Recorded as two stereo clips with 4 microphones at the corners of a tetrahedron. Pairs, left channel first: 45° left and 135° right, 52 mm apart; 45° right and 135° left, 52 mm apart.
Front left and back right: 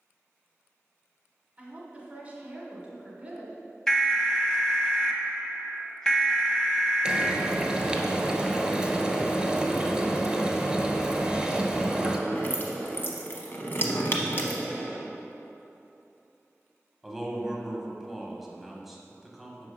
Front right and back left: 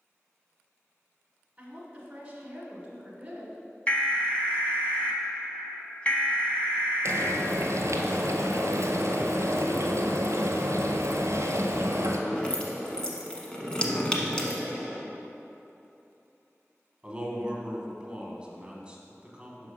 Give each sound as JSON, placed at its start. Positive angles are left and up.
{"t": 1.6, "sound": "a woman speaking", "azimuth_deg": -170, "distance_m": 1.2}
{"t": 3.9, "sound": "an alarm", "azimuth_deg": -25, "distance_m": 0.7}
{"t": 7.0, "sound": "frying", "azimuth_deg": 150, "distance_m": 0.8}
{"t": 12.3, "sound": "dripping", "azimuth_deg": 20, "distance_m": 1.0}
{"t": 17.0, "sound": "a man speaking", "azimuth_deg": 145, "distance_m": 1.0}